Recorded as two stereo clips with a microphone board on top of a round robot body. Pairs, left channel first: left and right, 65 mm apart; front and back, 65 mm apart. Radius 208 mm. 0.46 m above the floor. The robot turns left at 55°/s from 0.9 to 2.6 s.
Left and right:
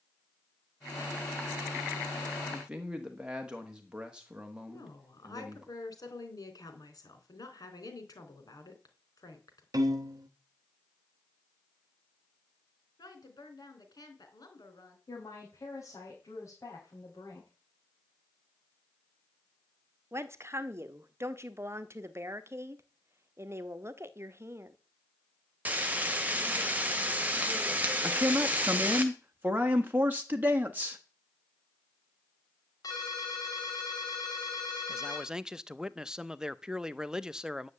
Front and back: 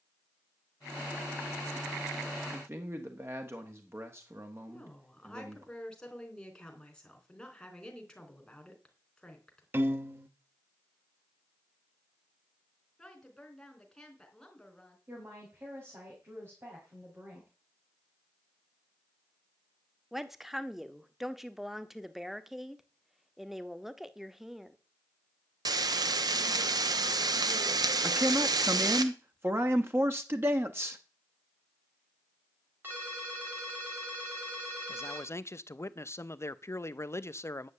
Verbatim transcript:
He fingered the badge on his breast for a moment, No, and I then he prefer settling the account myself and not having any trouble about it, Frank. Tried to burn down the camp at Lumber Run. Your mind parasite drew us back from the brink. Whence come you? Don't you belong to the barricade? And they will look at your hand. I cannot come in, for I am forced to dance. As I was anxious to witness some of their purely religious ceremonies,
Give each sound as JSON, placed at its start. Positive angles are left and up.
{"t": 2.5, "sound": "a man speaking", "azimuth_deg": -150, "distance_m": 1.6}
{"t": 4.7, "sound": "a woman speaking", "azimuth_deg": 80, "distance_m": 3.5}
{"t": 9.7, "sound": "a piano", "azimuth_deg": -120, "distance_m": 0.9}
{"t": 13.0, "sound": "a woman speaking", "azimuth_deg": 85, "distance_m": 4.0}
{"t": 15.1, "sound": "a woman speaking", "azimuth_deg": 130, "distance_m": 4.5}
{"t": 20.1, "sound": "a woman speaking", "azimuth_deg": -95, "distance_m": 1.3}
{"t": 25.6, "sound": "frying", "azimuth_deg": -155, "distance_m": 0.7}
{"t": 28.0, "sound": "a man speaking", "azimuth_deg": -140, "distance_m": 1.4}
{"t": 32.8, "sound": "a ringtone", "azimuth_deg": 120, "distance_m": 4.0}
{"t": 34.9, "sound": "a man speaking", "azimuth_deg": -15, "distance_m": 0.9}